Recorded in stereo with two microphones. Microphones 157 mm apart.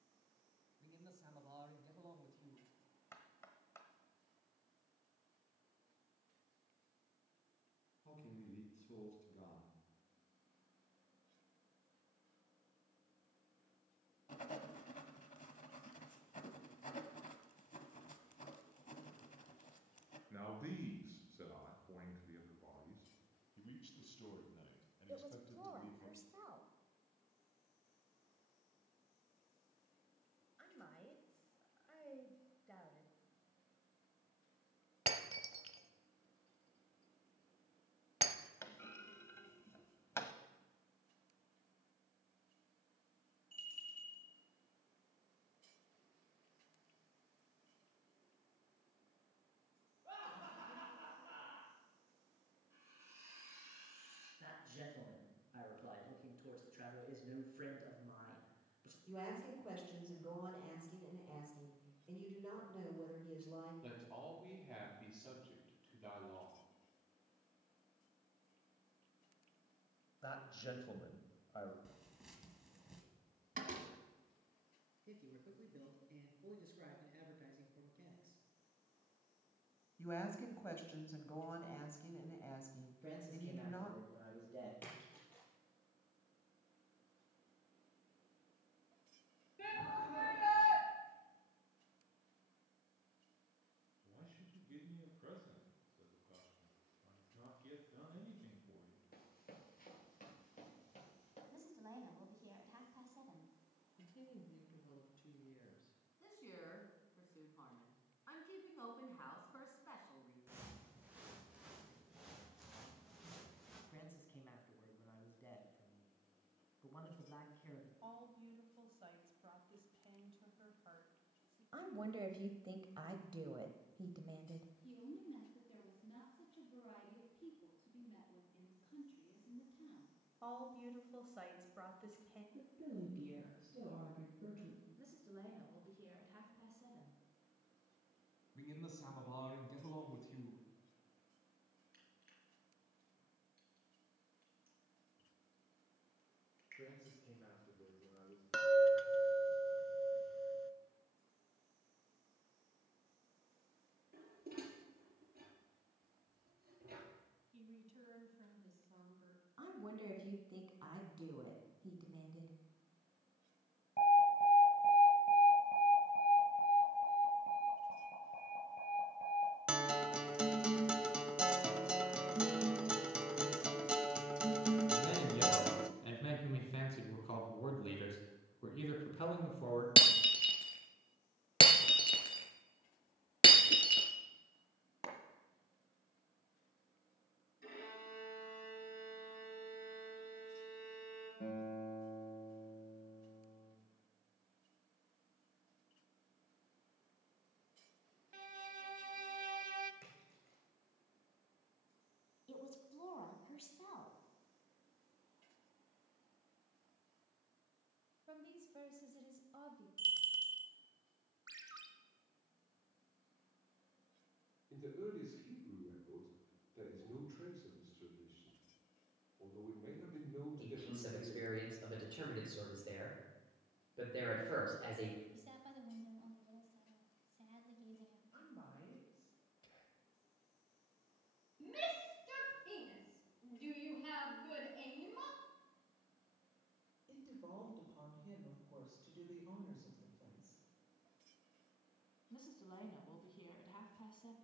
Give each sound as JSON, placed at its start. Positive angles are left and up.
{"t": 0.8, "sound": "a man speaking", "side_deg": -25, "distance_m": 1.6}
{"t": 3.1, "sound": "knocking", "side_deg": 15, "distance_m": 1.3}
{"t": 8.1, "sound": "a man speaking", "side_deg": 50, "distance_m": 3.5}
{"t": 14.3, "sound": "writing", "side_deg": 55, "distance_m": 0.8}
{"t": 20.3, "sound": "a man speaking", "side_deg": -15, "distance_m": 3.5}
{"t": 23.6, "sound": "a man speaking", "side_deg": 40, "distance_m": 1.6}
{"t": 25.1, "sound": "a woman speaking", "side_deg": -20, "distance_m": 1.1}
{"t": 30.6, "sound": "a woman speaking", "side_deg": 5, "distance_m": 1.1}
{"t": 35.1, "sound": "breaking glass", "side_deg": -45, "distance_m": 0.7}
{"t": 38.6, "sound": "a clunk", "side_deg": 15, "distance_m": 0.8}
{"t": 43.5, "sound": "a bell", "side_deg": 65, "distance_m": 3.5}
{"t": 50.0, "sound": "laughter", "side_deg": -20, "distance_m": 7.0}
{"t": 52.7, "sound": "cutlery clinking", "side_deg": -15, "distance_m": 5.0}
{"t": 54.4, "sound": "a man speaking", "side_deg": -65, "distance_m": 3.5}
{"t": 59.1, "sound": "a woman speaking", "side_deg": -5, "distance_m": 6.5}
{"t": 63.8, "sound": "a man speaking", "side_deg": -5, "distance_m": 6.5}
{"t": 70.2, "sound": "a man speaking", "side_deg": 30, "distance_m": 1.6}
{"t": 71.8, "sound": "tearing paper", "side_deg": -5, "distance_m": 1.8}
{"t": 73.5, "sound": "a door slam", "side_deg": -60, "distance_m": 1.5}
{"t": 75.1, "sound": "a man speaking", "side_deg": -75, "distance_m": 3.5}
{"t": 80.0, "sound": "a woman speaking", "side_deg": 15, "distance_m": 1.4}
{"t": 83.0, "sound": "a man speaking", "side_deg": -10, "distance_m": 6.5}
{"t": 84.8, "sound": "a splash", "side_deg": 10, "distance_m": 5.5}
{"t": 89.6, "sound": "a shout", "side_deg": 65, "distance_m": 4.5}
{"t": 94.0, "sound": "a man speaking", "side_deg": -60, "distance_m": 3.0}
{"t": 99.1, "sound": "running footsteps", "side_deg": 75, "distance_m": 2.5}
{"t": 101.5, "sound": "a woman speaking", "side_deg": -20, "distance_m": 2.0}
{"t": 104.0, "sound": "a woman speaking", "side_deg": 60, "distance_m": 3.0}
{"t": 106.2, "sound": "a woman speaking", "side_deg": 15, "distance_m": 3.0}
{"t": 110.5, "sound": "footsteps", "side_deg": -15, "distance_m": 3.5}
{"t": 113.9, "sound": "a man speaking", "side_deg": 15, "distance_m": 2.0}
{"t": 118.0, "sound": "a woman speaking", "side_deg": -35, "distance_m": 1.5}
{"t": 121.7, "sound": "a woman speaking", "side_deg": -30, "distance_m": 1.0}
{"t": 124.8, "sound": "a woman speaking", "side_deg": 35, "distance_m": 4.0}
{"t": 130.4, "sound": "a woman speaking", "side_deg": -5, "distance_m": 1.4}
{"t": 132.5, "sound": "a woman speaking", "side_deg": -60, "distance_m": 3.0}
{"t": 135.0, "sound": "a woman speaking", "side_deg": -15, "distance_m": 3.5}
{"t": 138.6, "sound": "a man speaking", "side_deg": 25, "distance_m": 2.0}
{"t": 141.9, "sound": "crushing", "side_deg": -75, "distance_m": 3.5}
{"t": 146.8, "sound": "a man speaking", "side_deg": 0, "distance_m": 4.0}
{"t": 148.5, "sound": "a chime", "side_deg": 0, "distance_m": 0.8}
{"t": 154.1, "sound": "dishes clattering", "side_deg": -80, "distance_m": 5.0}
{"t": 157.5, "sound": "a woman speaking", "side_deg": -50, "distance_m": 2.0}
{"t": 159.6, "sound": "a woman speaking", "side_deg": -30, "distance_m": 2.5}
{"t": 164.0, "sound": "an alarm", "side_deg": 55, "distance_m": 3.0}
{"t": 169.7, "sound": "a guitar", "side_deg": -5, "distance_m": 0.7}
{"t": 174.9, "sound": "a man speaking", "side_deg": 40, "distance_m": 2.5}
{"t": 180.0, "sound": "breaking glass", "side_deg": 35, "distance_m": 0.8}
{"t": 185.0, "sound": "a clap", "side_deg": -50, "distance_m": 1.5}
{"t": 187.6, "sound": "a violin", "side_deg": 75, "distance_m": 4.5}
{"t": 191.4, "sound": "a guitar", "side_deg": 75, "distance_m": 3.5}
{"t": 198.3, "sound": "a violin", "side_deg": -60, "distance_m": 0.6}
{"t": 200.0, "sound": "a splash", "side_deg": 75, "distance_m": 4.5}
{"t": 202.5, "sound": "a woman speaking", "side_deg": 40, "distance_m": 1.9}
{"t": 208.3, "sound": "a woman speaking", "side_deg": -30, "distance_m": 1.1}
{"t": 210.0, "sound": "a bell", "side_deg": 30, "distance_m": 0.7}
{"t": 211.5, "sound": "a ringtone", "side_deg": -25, "distance_m": 1.0}
{"t": 214.7, "sound": "a man speaking", "side_deg": -20, "distance_m": 6.5}
{"t": 220.6, "sound": "a man speaking", "side_deg": -30, "distance_m": 6.0}
{"t": 225.3, "sound": "a woman speaking", "side_deg": -45, "distance_m": 1.6}
{"t": 228.3, "sound": "a woman speaking", "side_deg": 20, "distance_m": 6.0}
{"t": 229.6, "sound": "whispering", "side_deg": 30, "distance_m": 1.3}
{"t": 231.6, "sound": "a shout", "side_deg": 5, "distance_m": 6.0}
{"t": 237.1, "sound": "a woman speaking", "side_deg": -20, "distance_m": 7.0}
{"t": 242.3, "sound": "a woman speaking", "side_deg": 30, "distance_m": 2.0}